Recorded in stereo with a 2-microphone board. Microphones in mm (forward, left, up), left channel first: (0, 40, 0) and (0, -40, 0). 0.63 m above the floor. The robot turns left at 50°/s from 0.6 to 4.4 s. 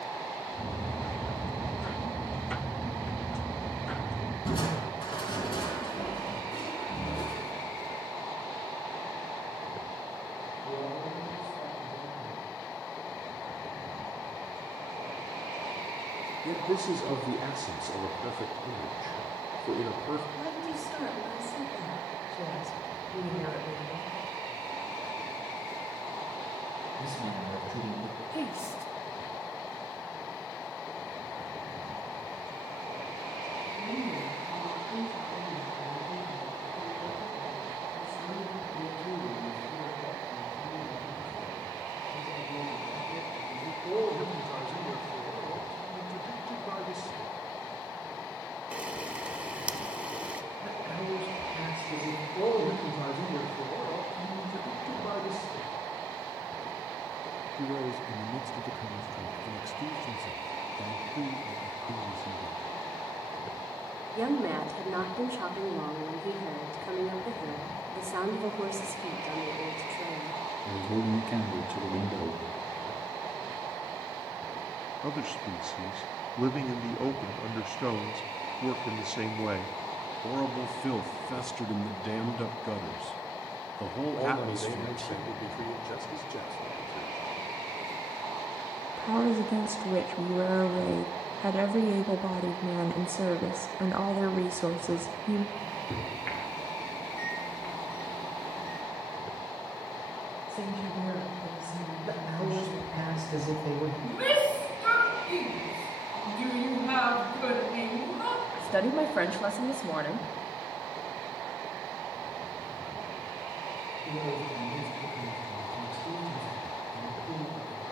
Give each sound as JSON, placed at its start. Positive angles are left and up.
{"t": 4.5, "sound": "crushing", "side_deg": 75, "distance_m": 5.0}
{"t": 10.6, "sound": "a man speaking", "side_deg": 75, "distance_m": 6.0}
{"t": 16.4, "sound": "a man speaking", "side_deg": -55, "distance_m": 1.0}
{"t": 20.4, "sound": "a woman speaking", "side_deg": 0, "distance_m": 2.0}
{"t": 27.0, "sound": "a man speaking", "side_deg": -55, "distance_m": 4.0}
{"t": 28.3, "sound": "a woman speaking", "side_deg": 30, "distance_m": 1.1}
{"t": 33.8, "sound": "a woman speaking", "side_deg": -20, "distance_m": 5.0}
{"t": 38.7, "sound": "a man speaking", "side_deg": 80, "distance_m": 6.0}
{"t": 43.8, "sound": "a man speaking", "side_deg": -5, "distance_m": 2.0}
{"t": 48.7, "sound": "a camera shutter", "side_deg": -15, "distance_m": 0.7}
{"t": 50.6, "sound": "a man speaking", "side_deg": -20, "distance_m": 7.5}
{"t": 52.4, "sound": "a man speaking", "side_deg": 50, "distance_m": 2.0}
{"t": 57.6, "sound": "a man speaking", "side_deg": -40, "distance_m": 0.8}
{"t": 64.2, "sound": "a woman speaking", "side_deg": -30, "distance_m": 1.4}
{"t": 70.7, "sound": "a man speaking", "side_deg": -15, "distance_m": 1.4}
{"t": 75.0, "sound": "a man speaking", "side_deg": -10, "distance_m": 0.5}
{"t": 80.2, "sound": "a man speaking", "side_deg": 5, "distance_m": 0.7}
{"t": 84.2, "sound": "a man speaking", "side_deg": 60, "distance_m": 1.2}
{"t": 89.0, "sound": "a woman speaking", "side_deg": -25, "distance_m": 0.7}
{"t": 95.5, "sound": "a microwave", "side_deg": 25, "distance_m": 6.0}
{"t": 100.5, "sound": "a woman speaking", "side_deg": -15, "distance_m": 6.0}
{"t": 102.0, "sound": "a man speaking", "side_deg": -45, "distance_m": 2.0}
{"t": 104.0, "sound": "a shout", "side_deg": 15, "distance_m": 6.5}
{"t": 108.5, "sound": "a woman speaking", "side_deg": 15, "distance_m": 1.2}
{"t": 114.0, "sound": "a man speaking", "side_deg": 30, "distance_m": 8.5}